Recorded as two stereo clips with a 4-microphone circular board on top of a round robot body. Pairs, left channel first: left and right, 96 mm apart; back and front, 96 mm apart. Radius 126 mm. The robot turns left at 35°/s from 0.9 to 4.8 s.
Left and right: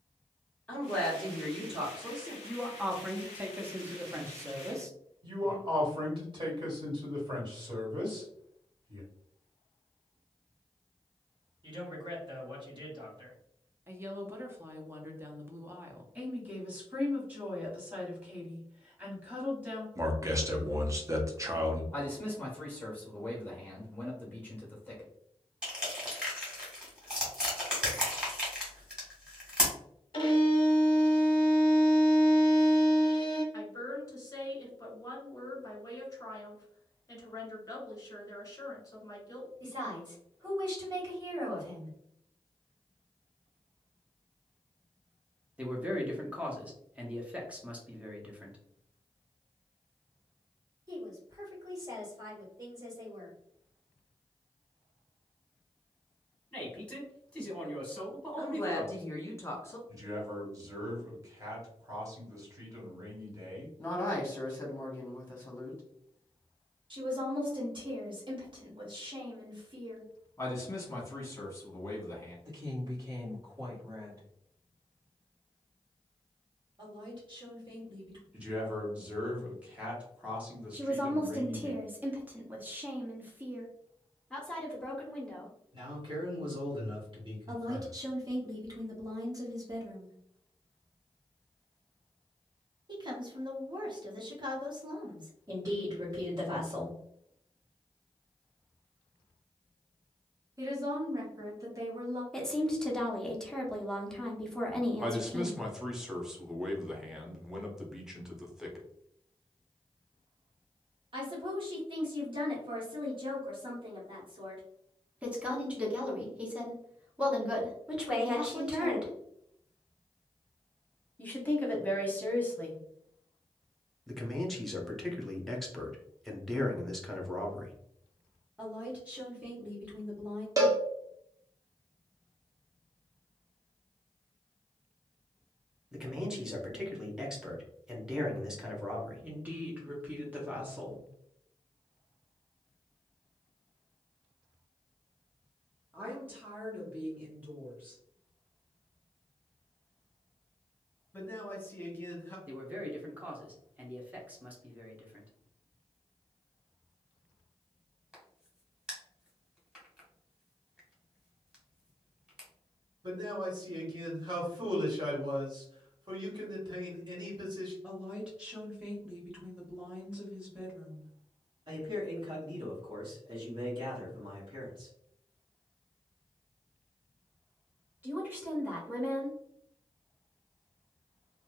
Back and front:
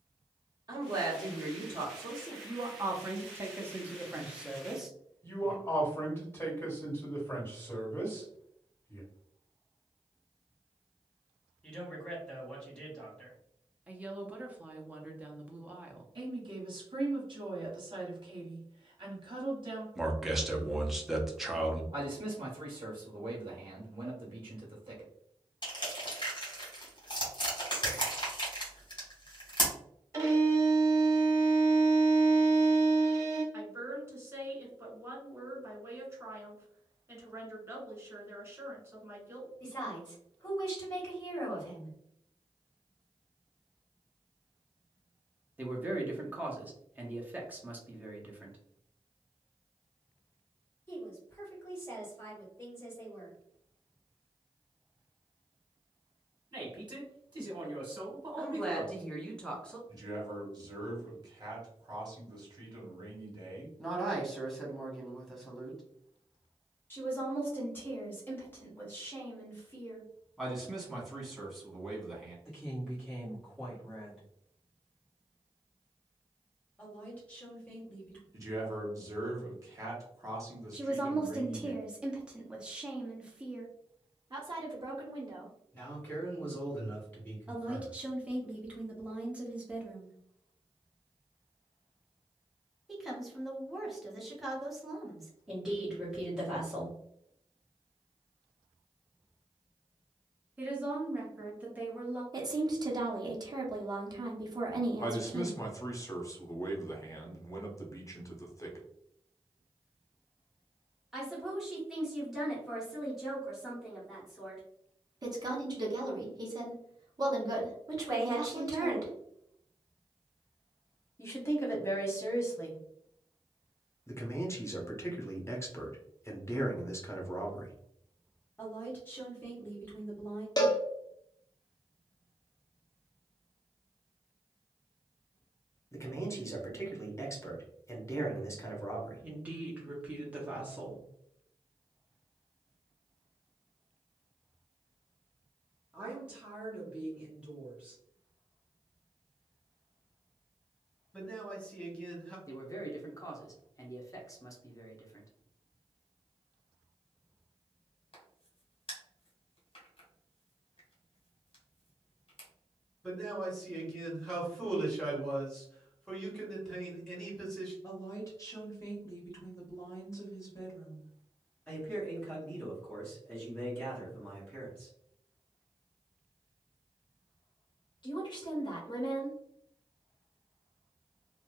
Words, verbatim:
I'm glad to hear you talk so simply. You are offering to take us into the French service. You are offering to take us into the French service. Yeah. You don't regret, though, what you did, Doctor. A yellow butterfly wandered down the blue aisle. Amy gave a scream of joy at the sight of Katie and cuddled down. Mark guessed at once that the child... I dismissed my three serfs with a wave of the hand and went up the beach into the thicket. I burned to say if but one word by way of triumph, and to render doubly sure their assurance of my guilt. Besides, who wished to make a hero of him? They were very different causes, and the effects must be very different. He was perfectly satisfied with things as they were. Nay, Peter, tis it on your soul? I'm glad to hear you talk so. Did you ever observe a cat crossing the street on a rainy day? Not I, sir, said Morgan with a salute. She was almost in tears, impotent with shame and fear. I dismissed my three serfs with a wave of the hand. The king became quite red. A light shone faintly. Did you ever observe a cat crossing the street? She was almost in tears, impotent with shame and fear. Outside of the broken window. Now Karen was old enough to be confronted. A light shone faintly between the blinds of his bedroom. He comes from the worst of the Chicago slums. Indeed, repeated the vassal. It is on record that they were loved. It seemed to Dolly a terribly long time before any answer. I dismissed my three serfs with a wave of the hand and went up the beach into the thicket. I suppose she thinks you've done it for a silly joke or something of that sort. It's gone into the gallery, he said. Well and good. Which way had she turned? You should think of it very seriously. The Comanches are particularly expert and daring in this kind of robbery. A light shone faintly between the blind. The Comanches are particularly expert and daring in this kind of robbery. Indeed, repeated the vassal. I'm tired of being indoors. But now I see again how... They were very different causes, and the effects must be very different. But now I see again how foolish I was, for you can attain any position. A light shone faintly between the blinds of his bedroom. I appear incognito, of course, as you may gather from my appearance. Do you understand that, my man?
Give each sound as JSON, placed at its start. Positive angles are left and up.
{"t": 0.7, "sound": "a woman speaking", "azimuth_deg": 20, "distance_m": 1.8}
{"t": 2.4, "sound": "a man speaking", "azimuth_deg": 0, "distance_m": 0.8}
{"t": 5.2, "sound": "a man speaking", "azimuth_deg": -120, "distance_m": 1.9}
{"t": 11.6, "sound": "a man speaking", "azimuth_deg": -100, "distance_m": 1.9}
{"t": 13.9, "sound": "a woman speaking", "azimuth_deg": -60, "distance_m": 0.8}
{"t": 16.1, "sound": "a woman speaking", "azimuth_deg": -20, "distance_m": 1.6}
{"t": 19.9, "sound": "a man speaking", "azimuth_deg": -85, "distance_m": 0.8}
{"t": 21.9, "sound": "a man speaking", "azimuth_deg": 20, "distance_m": 1.2}
{"t": 25.6, "sound": "crushing", "azimuth_deg": -170, "distance_m": 1.8}
{"t": 30.1, "sound": "a violin", "azimuth_deg": 55, "distance_m": 0.8}
{"t": 33.5, "sound": "a woman speaking", "azimuth_deg": 50, "distance_m": 1.5}
{"t": 39.6, "sound": "a woman speaking", "azimuth_deg": -110, "distance_m": 2.0}
{"t": 45.6, "sound": "a man speaking", "azimuth_deg": -40, "distance_m": 0.9}
{"t": 50.9, "sound": "a woman speaking", "azimuth_deg": -125, "distance_m": 2.0}
{"t": 56.5, "sound": "a man speaking", "azimuth_deg": 15, "distance_m": 1.6}
{"t": 58.4, "sound": "a woman speaking", "azimuth_deg": 110, "distance_m": 1.2}
{"t": 59.9, "sound": "a man speaking", "azimuth_deg": -40, "distance_m": 1.7}
{"t": 63.8, "sound": "a man speaking", "azimuth_deg": 85, "distance_m": 1.3}
{"t": 66.9, "sound": "a woman speaking", "azimuth_deg": -115, "distance_m": 1.6}
{"t": 70.4, "sound": "a man speaking", "azimuth_deg": 80, "distance_m": 1.3}
{"t": 72.5, "sound": "a woman speaking", "azimuth_deg": -90, "distance_m": 1.4}
{"t": 76.8, "sound": "a woman speaking", "azimuth_deg": -110, "distance_m": 1.8}
{"t": 78.3, "sound": "a man speaking", "azimuth_deg": -20, "distance_m": 1.5}
{"t": 80.7, "sound": "a woman speaking", "azimuth_deg": -60, "distance_m": 0.8}
{"t": 84.3, "sound": "a woman speaking", "azimuth_deg": 10, "distance_m": 1.2}
{"t": 85.7, "sound": "a man speaking", "azimuth_deg": -110, "distance_m": 2.0}
{"t": 87.5, "sound": "a woman speaking", "azimuth_deg": -70, "distance_m": 1.2}
{"t": 92.9, "sound": "a woman speaking", "azimuth_deg": -90, "distance_m": 1.2}
{"t": 95.5, "sound": "a woman speaking", "azimuth_deg": -85, "distance_m": 1.5}
{"t": 100.6, "sound": "a woman speaking", "azimuth_deg": -65, "distance_m": 1.2}
{"t": 102.3, "sound": "a woman speaking", "azimuth_deg": 5, "distance_m": 1.0}
{"t": 105.0, "sound": "a man speaking", "azimuth_deg": -170, "distance_m": 0.9}
{"t": 111.1, "sound": "a woman speaking", "azimuth_deg": -85, "distance_m": 1.3}
{"t": 115.2, "sound": "a woman speaking", "azimuth_deg": -20, "distance_m": 1.1}
{"t": 117.9, "sound": "a woman speaking", "azimuth_deg": -15, "distance_m": 1.5}
{"t": 121.2, "sound": "a woman speaking", "azimuth_deg": 145, "distance_m": 1.1}
{"t": 124.1, "sound": "a man speaking", "azimuth_deg": 175, "distance_m": 0.9}
{"t": 128.6, "sound": "a woman speaking", "azimuth_deg": -145, "distance_m": 1.2}
{"t": 130.6, "sound": "a cowbell", "azimuth_deg": -140, "distance_m": 0.8}
{"t": 135.9, "sound": "a man speaking", "azimuth_deg": -170, "distance_m": 1.1}
{"t": 139.2, "sound": "a woman speaking", "azimuth_deg": -50, "distance_m": 1.0}
{"t": 145.9, "sound": "a woman speaking", "azimuth_deg": -50, "distance_m": 1.3}
{"t": 151.1, "sound": "a man speaking", "azimuth_deg": 120, "distance_m": 1.2}
{"t": 152.5, "sound": "a man speaking", "azimuth_deg": -155, "distance_m": 1.0}
{"t": 158.1, "sound": "a crack", "azimuth_deg": -175, "distance_m": 1.5}
{"t": 163.0, "sound": "a man speaking", "azimuth_deg": -95, "distance_m": 1.7}
{"t": 167.8, "sound": "a woman speaking", "azimuth_deg": -165, "distance_m": 1.6}
{"t": 171.7, "sound": "a man speaking", "azimuth_deg": -110, "distance_m": 1.4}
{"t": 178.0, "sound": "a woman speaking", "azimuth_deg": -155, "distance_m": 1.6}